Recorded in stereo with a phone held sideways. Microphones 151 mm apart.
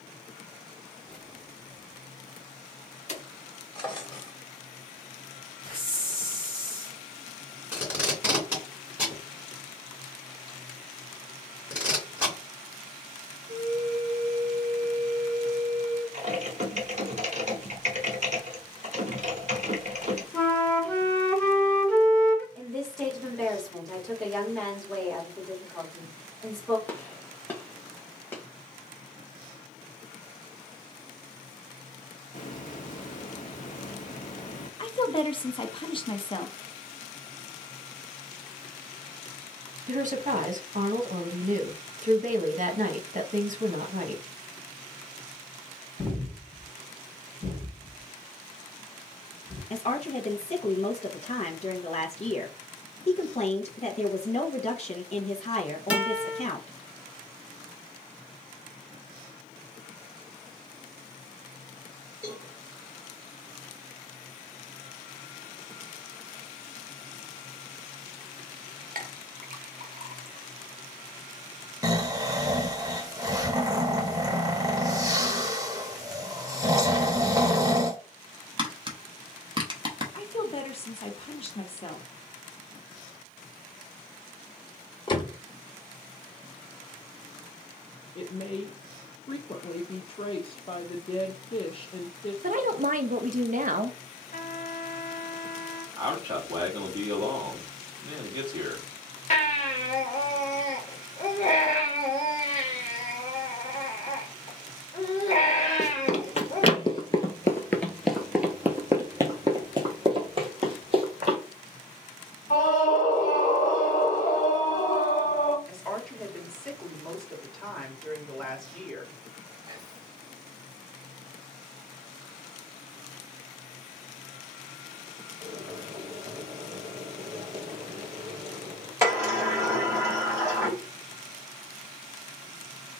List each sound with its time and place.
1.1 s keys jangling: 5° left (ahead or behind), 1.5 m; by 3.2 s 55° left (ahead or behind), 1.0 m
3.8 s a drawer: 30° left (ahead or behind), 1.1 m
5.6 s a hiss: 30° right (ahead or behind), 1.7 m
7.7 s tape being pulled: 10° right (ahead or behind), 2.5 m
13.5 s a flute: 50° right (ahead or behind), 0.9 m
16.1 s typing on a keyboard: 50° right (ahead or behind), 0.9 m
20.3 s a flute: 10° left (ahead or behind), 0.8 m
22.6 s a woman speaking: 5° left (ahead or behind), 1.7 m
26.9 s a gunshot: 15° left (ahead or behind), 1.0 m
32.3 s a hiss: 60° left (ahead or behind), 1.2 m
34.8 s a woman speaking: 35° left (ahead or behind), 0.8 m
39.9 s a woman speaking: 55° right (ahead or behind), 1.1 m
46.0 s breathing: centre (ahead or behind), 2 m
49.7 s a woman speaking: 45° left (ahead or behind), 0.9 m
55.9 s a guitar: 5° right (ahead or behind), 1.2 m
62.2 s a cowbell: 20° right (ahead or behind), 2 m
69.0 s a clink: 75° right (ahead or behind), 0.8 m
71.8 s snoring: 25° right (ahead or behind), 0.6 m
78.6 s tapping: 30° right (ahead or behind), 1.0 m
80.1 s a woman speaking: 40° left (ahead or behind), 1.0 m
85.1 s a door slam: 30° left (ahead or behind), 1.1 m
88.2 s a woman speaking: 40° left (ahead or behind), 0.5 m
92.4 s a woman speaking: 60° right (ahead or behind), 0.6 m
94.3 s a trumpet: 70° left (ahead or behind), 0.8 m
96.0 s a man speaking: 30° right (ahead or behind), 2 m
99.3 s a baby crying: 50° left (ahead or behind), 1.4 m
105.8 s running footsteps: 55° left (ahead or behind), 1.4 m; by 111.4 s 40° right (ahead or behind), 2.5 m
112.5 s a scream: 60° left (ahead or behind), 1.4 m
115.7 s a woman speaking: 5° left (ahead or behind), 1.7 m
119.7 s whispering: 25° right (ahead or behind), 0.9 m
125.4 s boiling: 40° right (ahead or behind), 1.0 m
129.0 s a sliding door: 15° right (ahead or behind), 2.5 m